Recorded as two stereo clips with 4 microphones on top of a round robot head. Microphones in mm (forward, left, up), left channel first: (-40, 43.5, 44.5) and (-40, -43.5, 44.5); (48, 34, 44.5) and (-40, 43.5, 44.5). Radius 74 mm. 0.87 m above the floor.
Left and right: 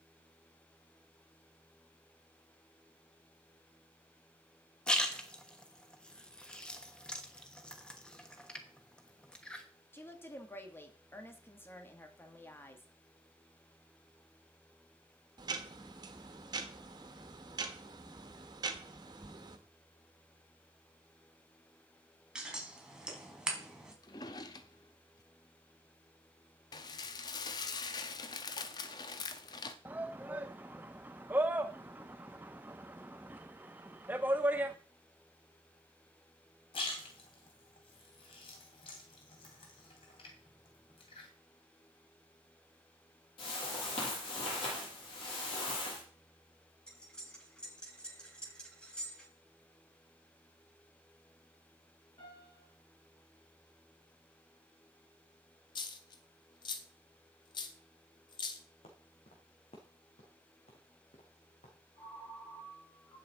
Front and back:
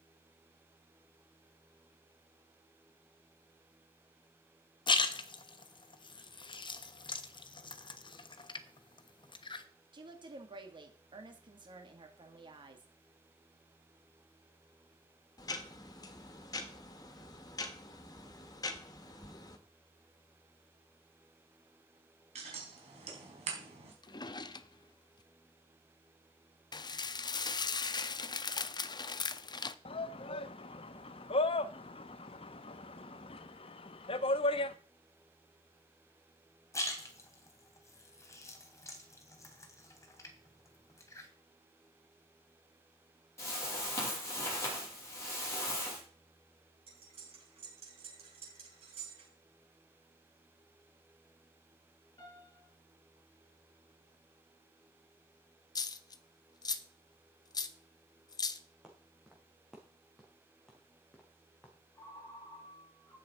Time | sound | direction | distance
4.9 | a splash | 10° left | 1.1 m
9.9 | a woman speaking | 150° left | 2 m
15.4 | ticking | 50° right | 1.4 m
22.4 | scissors | 170° right | 3.5 m
24.0 | a drawer | 35° left | 0.7 m
26.7 | dishes clattering | 35° left | 0.7 m
29.9 | a shout | 20° right | 0.9 m
36.7 | a splash | 50° left | 2.5 m
43.4 | a whoosh | 50° left | 8.5 m
46.9 | cutlery clinking | 170° left | 7.5 m
52.2 | a piano | 45° left | 5.5 m
55.8 | a dropped coin | 40° left | 0.9 m
58.8 | footsteps | 90° left | 4 m
62.0 | a ringtone | 45° left | 8.5 m